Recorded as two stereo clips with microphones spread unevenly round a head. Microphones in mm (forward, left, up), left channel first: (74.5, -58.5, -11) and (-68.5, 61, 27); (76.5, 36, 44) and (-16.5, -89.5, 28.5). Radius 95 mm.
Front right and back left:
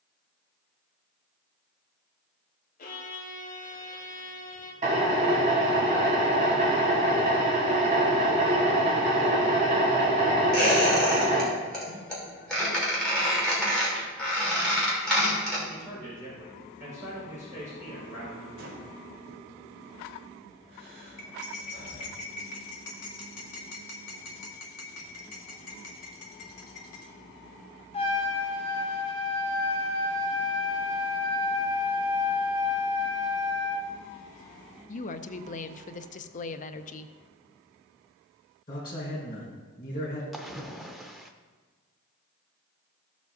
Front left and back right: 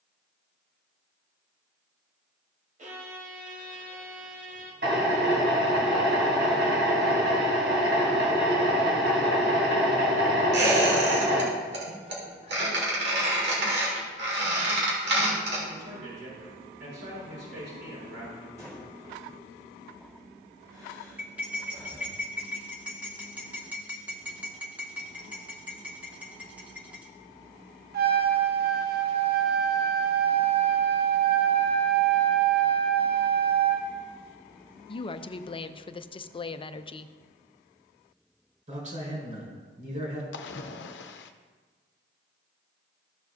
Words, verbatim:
He turned it gently and settled his face in rather quickly. You are to be blamed for this display of energy. Thoughts I had none, neither had...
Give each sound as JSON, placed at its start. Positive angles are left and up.
{"t": 2.8, "sound": "a violin", "azimuth_deg": -90, "distance_m": 2.0}
{"t": 4.8, "sound": "a drill", "azimuth_deg": -165, "distance_m": 2.5}
{"t": 10.5, "sound": "a squeak", "azimuth_deg": -130, "distance_m": 3.0}
{"t": 15.7, "sound": "a man speaking", "azimuth_deg": -145, "distance_m": 4.5}
{"t": 18.6, "sound": "breathing", "azimuth_deg": 155, "distance_m": 2.5}
{"t": 21.2, "sound": "cutlery clinking", "azimuth_deg": -45, "distance_m": 1.6}
{"t": 27.9, "sound": "a trumpet", "azimuth_deg": -105, "distance_m": 0.8}
{"t": 34.9, "sound": "a woman speaking", "azimuth_deg": -5, "distance_m": 0.6}
{"t": 38.7, "sound": "a man speaking", "azimuth_deg": -90, "distance_m": 4.5}
{"t": 40.3, "sound": "a splash", "azimuth_deg": 50, "distance_m": 0.7}